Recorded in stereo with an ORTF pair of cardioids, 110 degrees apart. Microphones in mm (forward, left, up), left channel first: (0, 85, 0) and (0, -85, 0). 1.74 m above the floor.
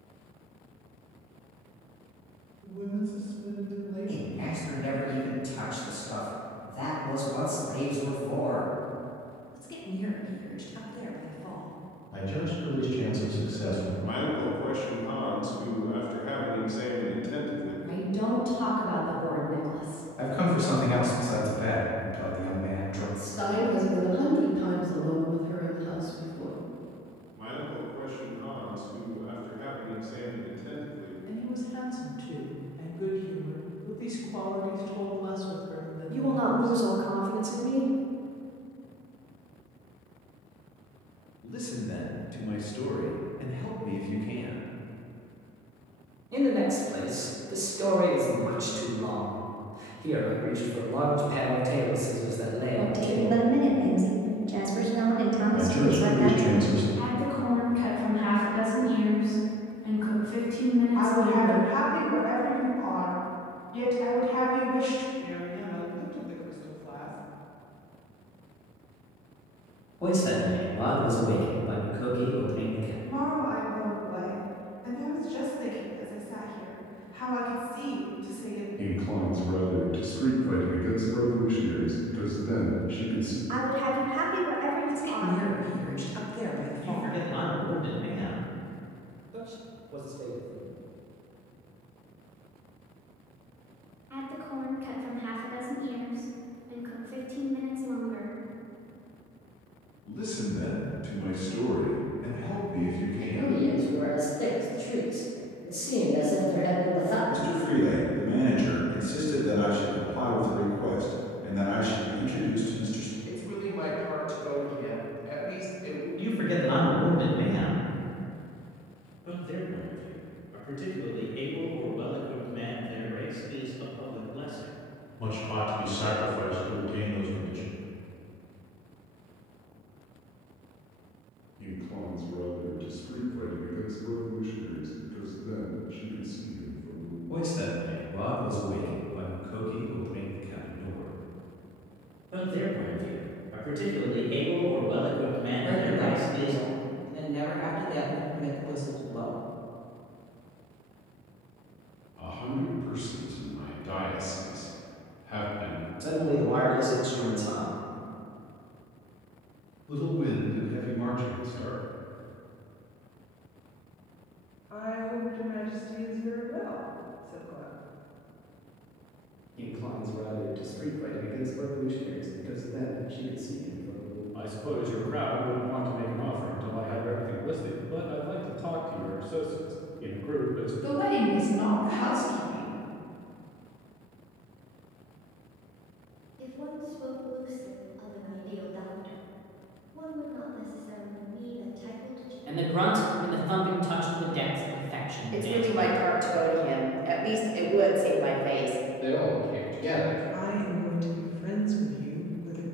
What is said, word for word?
Women suspended labor. Baxter never even touched the stuff. That was what slaves were for. Let's get near Anchorage, up there by the fall. I judge Curly's chance of success. My uncle questioned Hans, who, after having examined attentively... Right, don't talk about the horde, Nicholas. I've come for something else besides a bed, replied the young man drunk. Stein has been a hundred times alone with her in the house before. My uncle questioned Hans, who, after having examined attentively... And he was handsome, too, and good-humored, with these qualities told less with her. You will not lose all confidence in me? Listen, then, to my story, and help me if you can. In the next place, the story is much too long. Here I reached for large padded tail scissors that lay on the table. Let a minute, Lindsay. Jasper's known and Thomas was like that. Had the corn cut from half a dozen years, and cooked fifteen minutes I would later. Have you happy wherever you are, yet I would have you wish to. Boy suddenly, Maud was awakened by Mukoki opening the kettle. Tomorrow I rode away, and I was just thinking as I sat here, how I could see to say it. He inclines rather to street fighting against the revolutionaries, because then she could see. I would have you happy wherever you are. Near Anchorage, up there by the fall. You forget the unwounded man. Such was his favorite thing. Had the corn cut from half a dozen ears, and cooked fifteen minutes longer. Listen, then, to my story, and help me if you can. The Indians were as thick as the trees. It seemed as if there had been a thousand. Mister Freeley, the manager, insisted that I should comply with the request, and that I should be introduced to Mister St It's really my part to go again. At least it... You forget that I'm a wounded man. But their point of view, a particularly able or well-equipped man in their race is a public blessing. Much ought to be sacrificed to obtain those conditions. He inclines rather to street fighting against the revolutionaries, because then she could see him from the... Voice that day, Bob was awakened by Mukoki opening the cabin door. From their point of view, a particularly able or well-equipped man in their race is... And never after that permit the whistle to blow. A hundred persons in my diocese have been... Suddenly the wireless instruments on. Little wind and heavy marching start. I hope your Majesty is very well, said Glenn. He inclines rather to street fighting against revolutionaries, because then she could see him from the room. I suppose your crowd wouldn't want to make an offer until I have everything listed, but I'd like to talk to your associates in a group as... The wedding is not the housekeeping. If one spoke loosely of an ideal doctor, one would not necessarily need a title to... And the grunt and the thumping touched the depths of affection. It's really my part to go to him. At least it would save my face. They all came together. I am going to be friends with you.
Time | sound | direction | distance
2.6 | a woman speaking | 40° right | 0.7 m
4.1 | a man speaking | 35° left | 1.1 m
9.5 | a woman speaking | 25° left | 0.6 m
12.1 | a man speaking | 20° left | 0.9 m
14.0 | a man speaking | 50° left | 0.6 m
17.8 | a woman speaking | 60° left | 0.8 m
20.2 | a man speaking | 70° left | 0.9 m
23.1 | a woman speaking | 55° left | 0.9 m
27.4 | a man speaking | 60° right | 0.8 m
31.3 | a woman speaking | 20° left | 0.6 m
36.1 | a woman speaking | 45° right | 0.5 m
41.4 | a man speaking | 55° left | 0.5 m
46.3 | a man speaking | 20° right | 0.6 m
52.8 | a woman speaking | 60° right | 0.6 m
55.5 | a man speaking | 30° right | 0.7 m
57.0 | a woman speaking | 35° left | 1.2 m
61.0 | a woman speaking | 35° left | 1.2 m
65.2 | a woman speaking | 30° left | 1.0 m
70.0 | a man speaking | 15° left | 0.9 m
73.0 | a woman speaking | 30° left | 1.1 m
78.8 | a man speaking | 10° left | 0.8 m
83.5 | a woman speaking | 50° right | 0.6 m
84.9 | a woman speaking | 15° left | 0.6 m
86.8 | a man speaking | 30° left | 1.1 m
89.3 | a man speaking | 45° right | 0.7 m
94.1 | a woman speaking | 15° right | 0.6 m
100.1 | a man speaking | 65° left | 0.9 m
103.2 | a man speaking | 45° left | 0.7 m
107.3 | a man speaking | 45° left | 1.0 m
113.2 | a woman speaking | 35° left | 1.1 m
116.2 | a man speaking | 25° left | 0.8 m
119.2 | a man speaking | 50° left | 0.9 m
125.2 | a man speaking | 25° left | 1.0 m
131.6 | a man speaking | 30° left | 1.0 m
137.3 | a man speaking | 65° left | 0.8 m
142.3 | a man speaking | 40° right | 0.8 m
145.6 | a woman speaking | 10° left | 0.7 m
152.2 | a man speaking | 45° left | 1.1 m
156.0 | a man speaking | 35° right | 0.8 m
159.9 | a man speaking | 60° left | 0.8 m
164.7 | a woman speaking | 40° left | 0.7 m
169.6 | a man speaking | 5° left | 0.7 m
174.3 | a man speaking | 5° left | 0.5 m
180.8 | a woman speaking | 40° left | 1.1 m
186.4 | a woman speaking | 35° right | 0.7 m
192.5 | a man speaking | 45° right | 0.6 m
195.3 | a woman speaking | 55° right | 0.6 m
199.0 | a man speaking | 50° left | 0.8 m
200.3 | a woman speaking | 40° left | 0.6 m